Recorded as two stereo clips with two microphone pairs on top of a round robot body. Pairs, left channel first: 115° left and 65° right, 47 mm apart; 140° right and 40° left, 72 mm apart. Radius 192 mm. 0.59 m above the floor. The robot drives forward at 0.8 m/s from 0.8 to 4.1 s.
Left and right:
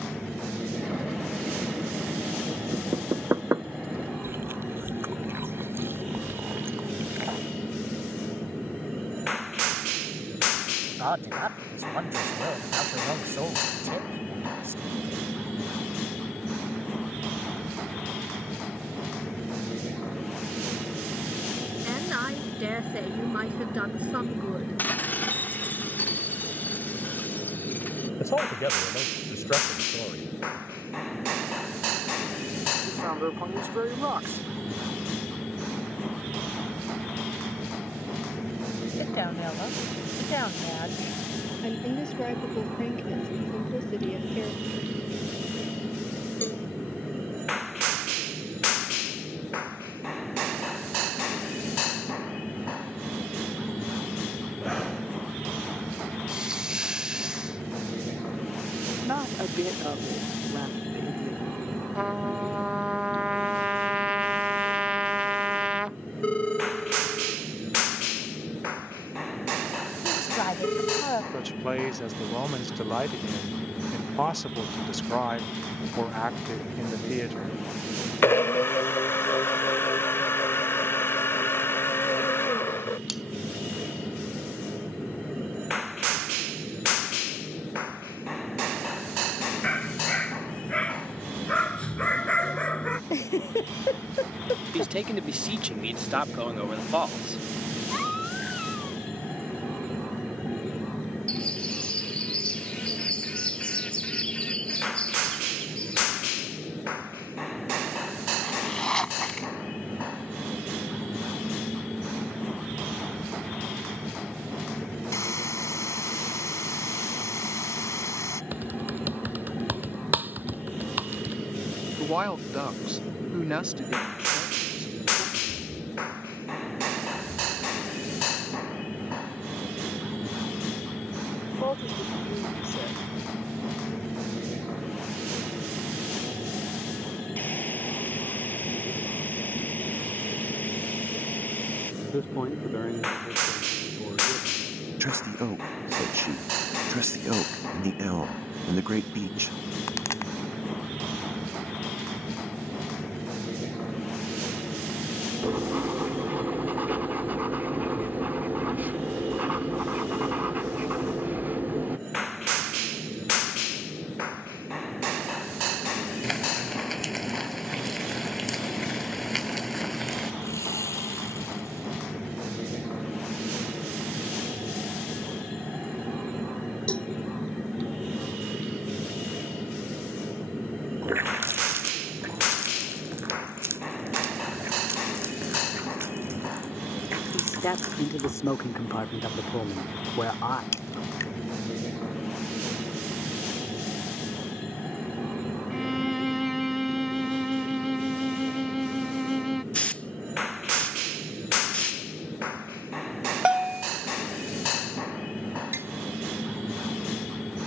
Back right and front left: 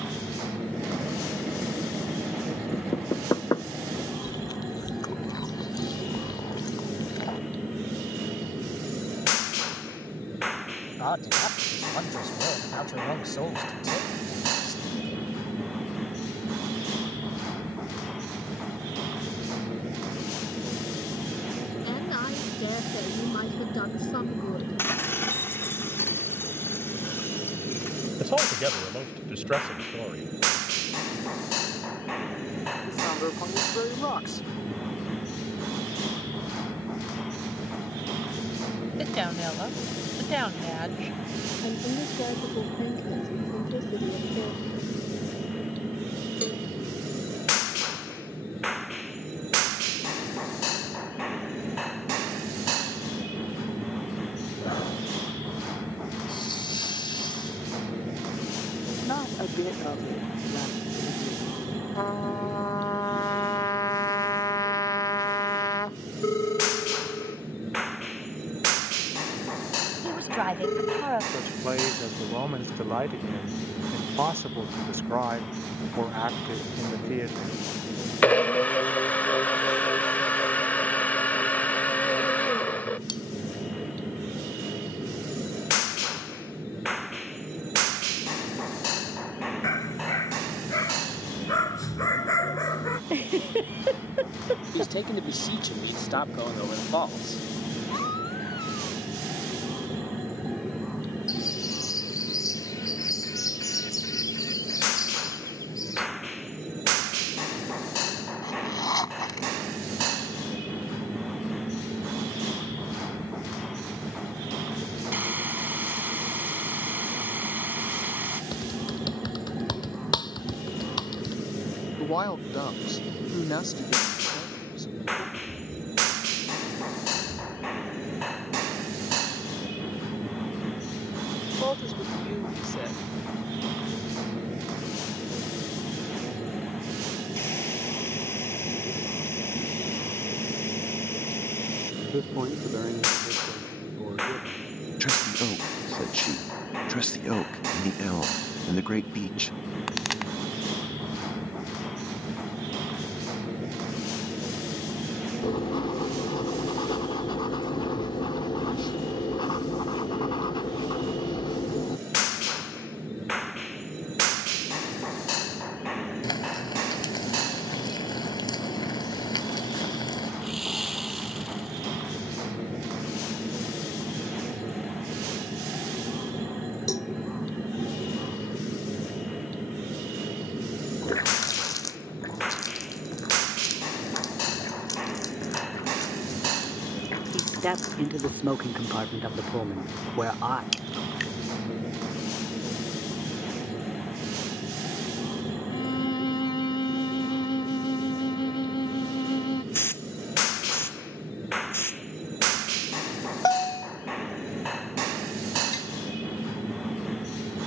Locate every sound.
2.7 s knocking: 95° right; by 3.7 s 100° right
4.2 s chewing: 105° right
11.0 s a man speaking: 105° right
21.8 s a woman speaking: 130° right
24.8 s dishes clattering: 160° left
28.2 s a man speaking: 115° left
32.9 s a man speaking: 105° right
39.0 s a woman speaking: 125° left
41.6 s a woman speaking: 175° right
46.4 s a cowbell: 100° left
54.6 s breathing: 165° right
56.3 s a hiss: 145° right
59.0 s a woman speaking: 100° right
62.0 s a trumpet: 130° right
66.2 s a phone ringing: 175° left
70.0 s a woman speaking: 105° left
71.3 s a man speaking: 25° left
78.2 s a blender: 150° left
83.1 s cutlery clinking: 155° right
89.6 s a dog barking: straight behind
93.1 s a giggle: 105° left
94.7 s a man speaking: 135° right
97.9 s a baby crying: 160° right
101.3 s a bird: straight behind
108.4 s a zipper: 175° right
115.1 s a hiss: 105° left
118.5 s typing on a keyboard: 120° right
122.0 s a woman speaking: 135° right
125.3 s footsteps: 110° right; by 127.9 s 150° right
131.5 s a woman speaking: 140° left
137.4 s a hiss: 165° left
142.0 s a man speaking: 70° left
145.0 s a man speaking: 65° right
149.9 s a pop: 130° left
155.4 s writing: 125° right
166.2 s frying: 165° right
170.4 s sawing: 125° left
176.9 s a cowbell: 175° left
181.0 s a running tap: 105° right
187.3 s a man speaking: 105° left
190.7 s a crack: 130° left
195.7 s a violin: 155° right
199.7 s a hiss: 165° left
203.4 s a bell: 135° right
205.7 s tapping: 105° right